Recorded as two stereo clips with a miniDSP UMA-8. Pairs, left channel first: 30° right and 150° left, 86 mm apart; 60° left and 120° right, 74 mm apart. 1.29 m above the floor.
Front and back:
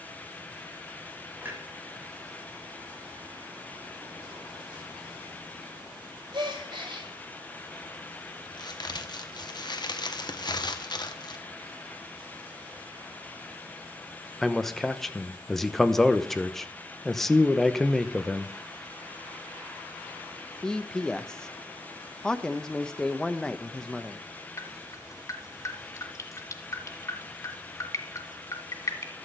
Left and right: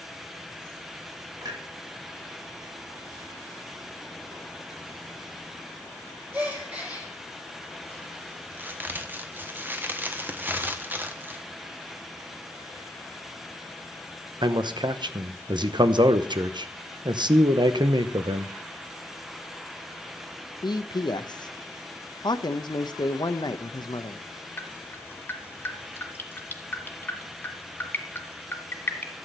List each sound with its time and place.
1.4 s a clunk: 145° right, 3 m
6.3 s a gasp: 175° left, 5.5 m
8.5 s a crack: 60° right, 1.1 m
14.4 s a man speaking: 115° right, 0.8 m
20.6 s a man speaking: 50° left, 0.7 m
24.6 s dripping: 10° left, 1.7 m